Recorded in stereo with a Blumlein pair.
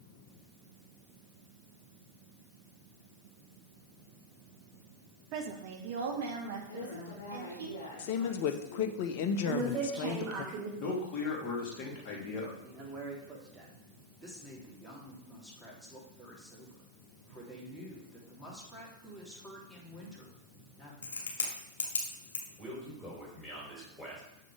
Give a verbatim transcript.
Presently, the old man left the room, and he... Siemens would quickly, in German, explain to the... No clear or distinct idea. And Larry footsteps. This made the young muskrats look very sober, for they knew that the muskrat who is hurt in winter... Not... Will you go with me on this quest?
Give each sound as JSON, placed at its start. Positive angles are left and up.
{"t": 5.3, "sound": "a woman speaking", "azimuth_deg": -40, "distance_m": 1.5}
{"t": 6.7, "sound": "a woman speaking", "azimuth_deg": 60, "distance_m": 3.0}
{"t": 8.0, "sound": "a woman speaking", "azimuth_deg": 45, "distance_m": 0.9}
{"t": 9.4, "sound": "a woman speaking", "azimuth_deg": -35, "distance_m": 4.5}
{"t": 10.8, "sound": "a man speaking", "azimuth_deg": 30, "distance_m": 3.0}
{"t": 12.6, "sound": "a man speaking", "azimuth_deg": -15, "distance_m": 3.0}
{"t": 14.2, "sound": "a woman speaking", "azimuth_deg": 10, "distance_m": 3.0}
{"t": 21.0, "sound": "a crack", "azimuth_deg": 60, "distance_m": 2.0}
{"t": 22.6, "sound": "a man speaking", "azimuth_deg": 5, "distance_m": 4.5}